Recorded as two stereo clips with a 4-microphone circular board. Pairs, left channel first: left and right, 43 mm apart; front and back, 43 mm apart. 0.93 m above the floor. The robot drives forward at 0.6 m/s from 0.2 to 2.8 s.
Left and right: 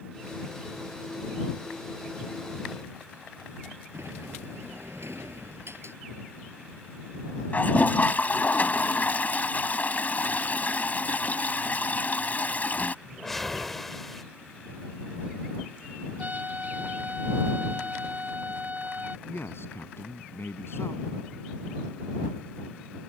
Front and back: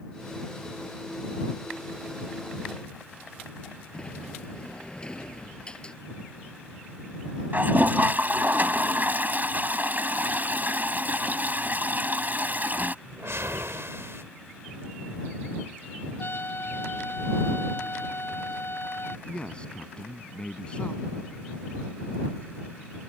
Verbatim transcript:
Yes, Captain, maybe so.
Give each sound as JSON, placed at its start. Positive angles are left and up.
{"t": 3.9, "sound": "a sliding door", "azimuth_deg": -70}
{"t": 7.5, "sound": "a toilet flushing", "azimuth_deg": 140}
{"t": 13.1, "sound": "a whoosh", "azimuth_deg": 175}
{"t": 16.2, "sound": "a trumpet", "azimuth_deg": -35}
{"t": 19.3, "sound": "a man speaking", "azimuth_deg": 65}